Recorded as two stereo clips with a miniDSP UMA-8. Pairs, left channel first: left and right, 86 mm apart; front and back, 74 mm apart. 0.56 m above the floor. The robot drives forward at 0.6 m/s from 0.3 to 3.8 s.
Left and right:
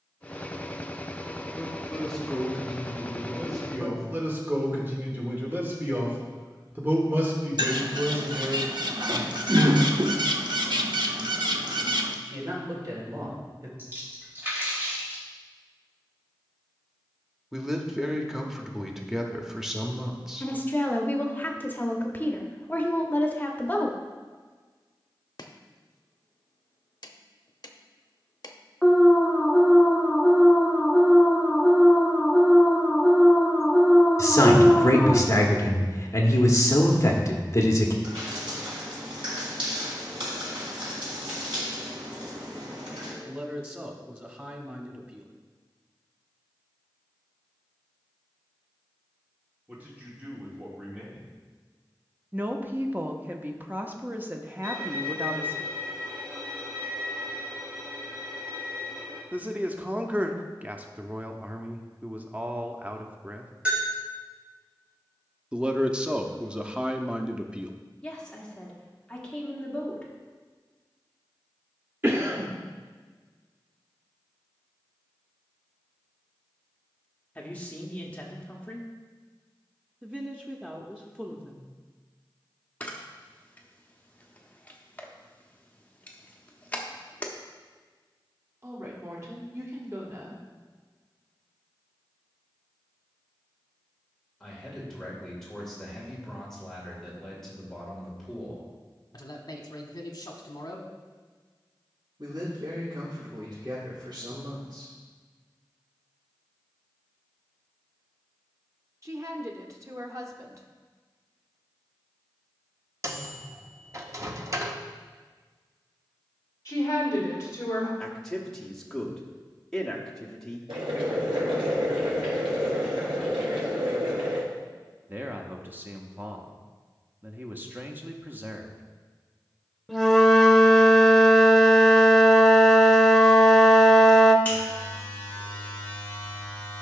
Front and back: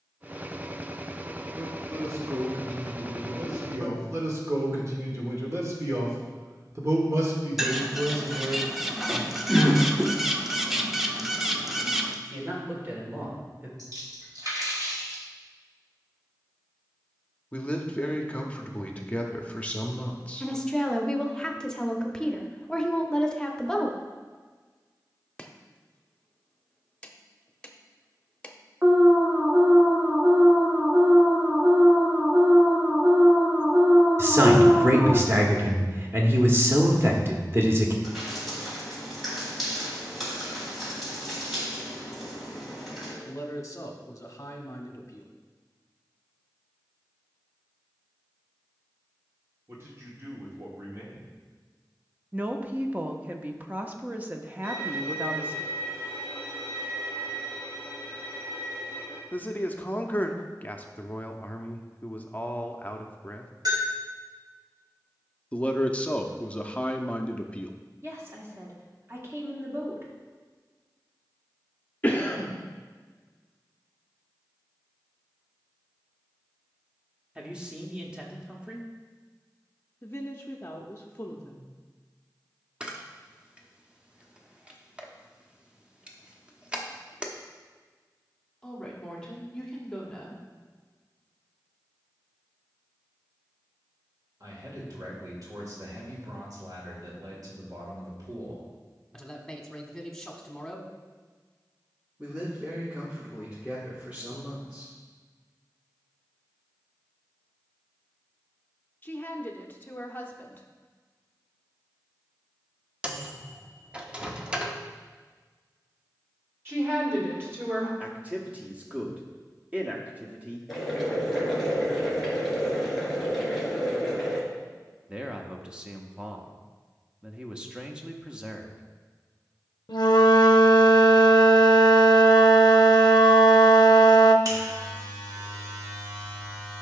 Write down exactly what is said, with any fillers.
Let us go, continue to winter. Let us be off. Let us go, continue to winter. Let us be off. The boat must be waiting for us ahead. You're not booked anymore. It- We lived very comfortably together for some months. And Estrella, we will have to tell Uncle Peter, or he won't let us have the boat. The sight greatly staggered him, and he was so affected that his The letter itself was a high-minded appeal. What did you do with what remained? No people can be prosperous and happy without a. The city is conquered, gasped the royal army, who was all out of breath. The letter itself was a high-minded appeal. Yes, I said. I came in the boat. Have you seen the intendant, Humphrey? The village without was full of them. All right, Morton, you can go now. I headed directly towards the heavy bronze ladder that led to the bottom of the pool. Better let Bates raid the village shops tomorrow. We lived very comfortably together for some months. She handed it to her husband. She handed it to her. Activity is good. Inactivity. There I hoped to see him fall, but he was strangely preserved.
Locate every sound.
1.6 s a man speaking: 160° left, 0.8 m; by 4.8 s 175° left, 1.9 m
3.8 s a man speaking: 150° right, 1.8 m
7.6 s a bird: 95° right, 0.7 m
12.2 s a man speaking: 125° right, 2 m
13.8 s a splash: 155° right, 2.5 m
17.5 s a man speaking: 15° right, 0.9 m
20.4 s a woman speaking: 65° left, 0.8 m
25.4 s chopping: 75° left, 0.6 m
28.8 s an alarm: 155° left, 0.7 m
34.2 s a man speaking: 135° left, 1.1 m
38.0 s dripping: 90° right, 4 m
43.2 s a man speaking: 30° right, 1.2 m
49.7 s a man speaking: 155° right, 1.6 m
52.3 s a woman speaking: 135° right, 0.7 m
54.6 s a violin: 130° right, 3 m
59.3 s a man speaking: 40° right, 0.7 m
63.6 s a bell: 165° right, 3.5 m
65.5 s a man speaking: 35° right, 0.6 m
68.0 s a woman speaking: 160° left, 1.5 m
72.0 s a cough: 50° right, 0.9 m
77.3 s a man speaking: 130° left, 1.1 m
80.0 s a woman speaking: 25° right, 0.7 m
82.8 s a camera shutter: 130° left, 0.9 m
88.6 s a woman speaking: 75° right, 1.4 m
94.4 s a man speaking: 175° left, 2.5 m
99.1 s a man speaking: 85° left, 1.1 m
102.2 s a man speaking: 115° right, 4 m
109.0 s a woman speaking: 55° right, 1.0 m
113.0 s a microwave: 115° right, 0.8 m
116.7 s a woman speaking: 135° left, 2.5 m
118.0 s a man speaking: 165° left, 1.1 m
120.7 s boiling: 90° right, 2.5 m
125.1 s a man speaking: 120° right, 0.7 m
129.9 s a flute: straight ahead, 0.6 m
134.4 s a buzzer: 155° left, 1.6 m